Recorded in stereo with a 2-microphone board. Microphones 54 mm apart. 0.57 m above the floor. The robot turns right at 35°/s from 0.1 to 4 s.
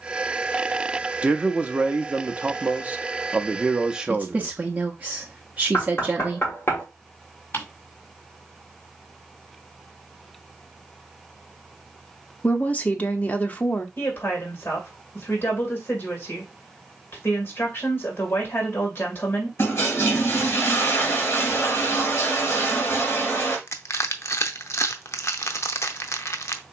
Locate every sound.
1.2 s a man speaking: 20° right (ahead or behind), 0.6 m; by 4.5 s 15° right (ahead or behind), 0.6 m
4.1 s a woman speaking: 25° right (ahead or behind), 0.7 m
5.7 s knocking: 50° left (ahead or behind), 1.9 m
7.5 s ticking: 45° left (ahead or behind), 1.5 m
12.4 s a woman speaking: 30° left (ahead or behind), 0.7 m
14.0 s a woman speaking: 45° left (ahead or behind), 2.5 m
19.6 s a toilet flushing: 50° left (ahead or behind), 2.5 m
23.7 s crushing: 55° left (ahead or behind), 0.6 m